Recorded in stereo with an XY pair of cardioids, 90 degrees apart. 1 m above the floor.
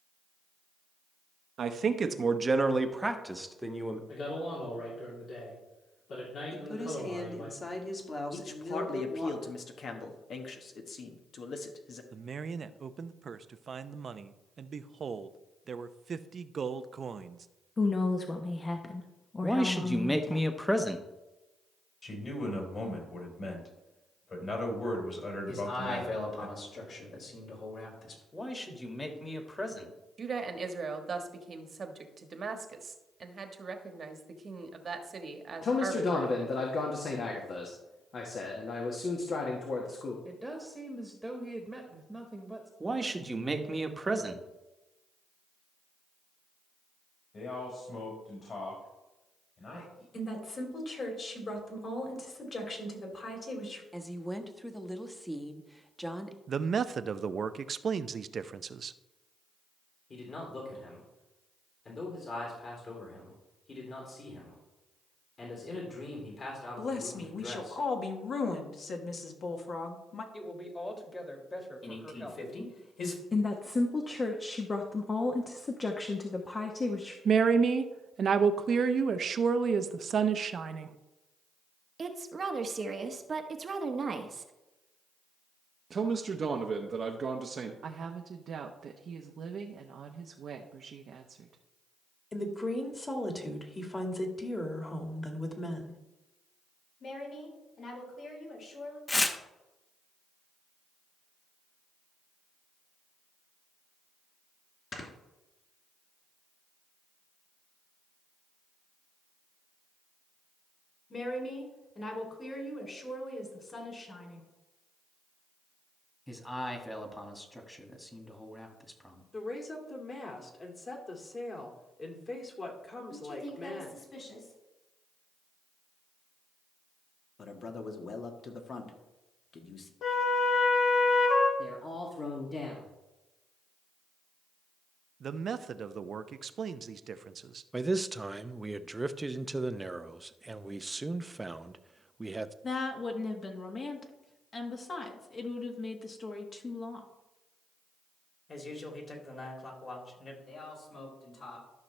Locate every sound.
1.6 s a man speaking: 65° right, 1.0 m; by 4.0 s 5° left, 1.5 m
4.1 s a man speaking: 70° left, 3 m
6.5 s a woman speaking: 35° left, 2 m
8.3 s a man speaking: 60° left, 1.2 m
12.1 s a man speaking: 50° right, 0.6 m
17.8 s a woman speaking: 30° left, 0.9 m
19.4 s a man speaking: 5° left, 0.9 m
22.0 s a man speaking: 45° left, 3.5 m
25.5 s a man speaking: 65° left, 5 m
28.3 s a man speaking: 25° left, 2.0 m
30.2 s a woman speaking: 45° right, 1.4 m
35.6 s a man speaking: 60° left, 1.5 m
40.2 s a woman speaking: 5° right, 1.5 m
42.8 s a man speaking: 25° right, 1.2 m
47.3 s a man speaking: 50° left, 4.5 m
50.1 s a woman speaking: 50° left, 3.5 m
53.9 s a woman speaking: 5° left, 1.2 m
56.5 s a man speaking: 50° right, 0.5 m
60.1 s a man speaking: 45° left, 3 m
66.8 s a woman speaking: 55° left, 1.5 m
70.3 s a woman speaking: 20° left, 2.0 m
71.8 s a man speaking: 60° left, 3 m
73.3 s a woman speaking: 30° left, 1.0 m
77.2 s a woman speaking: 55° right, 0.8 m
82.0 s a woman speaking: 40° right, 1.0 m
85.9 s a man speaking: 50° right, 0.9 m
87.8 s a woman speaking: 65° right, 0.8 m
92.3 s a woman speaking: 20° left, 1.9 m
97.0 s a woman speaking: 60° left, 4 m
99.1 s tearing paper: 25° left, 1.0 m
104.9 s snoring: 50° left, 3 m
111.1 s a woman speaking: 35° left, 3 m
116.3 s a man speaking: 10° left, 2.0 m
119.3 s a woman speaking: 40° left, 2.5 m
123.1 s a woman speaking: 50° left, 5 m
127.4 s a man speaking: 55° left, 1.6 m
130.0 s a flute: 70° left, 2.5 m
131.6 s a man speaking: 50° left, 2.0 m
135.2 s a man speaking: 55° right, 0.6 m
137.7 s a man speaking: 20° right, 0.6 m
142.6 s a woman speaking: 45° left, 1.7 m
148.5 s a man speaking: 40° left, 3 m
150.5 s a man speaking: 60° left, 4.5 m